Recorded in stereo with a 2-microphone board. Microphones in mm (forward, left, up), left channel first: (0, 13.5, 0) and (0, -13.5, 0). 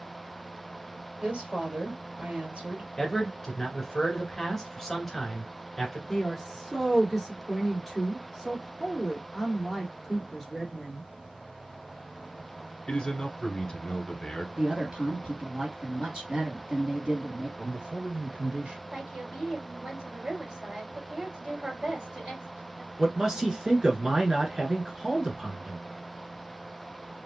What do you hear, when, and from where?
1.2 s a woman speaking: 50° right (ahead or behind), 2.0 m
3.0 s a man speaking: 15° left (ahead or behind), 1.6 m
6.1 s a woman speaking: centre (ahead or behind), 1.5 m
12.9 s a man speaking: 25° left (ahead or behind), 1.3 m
14.6 s a woman speaking: 35° right (ahead or behind), 2.0 m
17.6 s a man speaking: 30° right (ahead or behind), 1.4 m
18.9 s a woman speaking: 40° right (ahead or behind), 2 m
23.0 s a man speaking: 30° right (ahead or behind), 1.3 m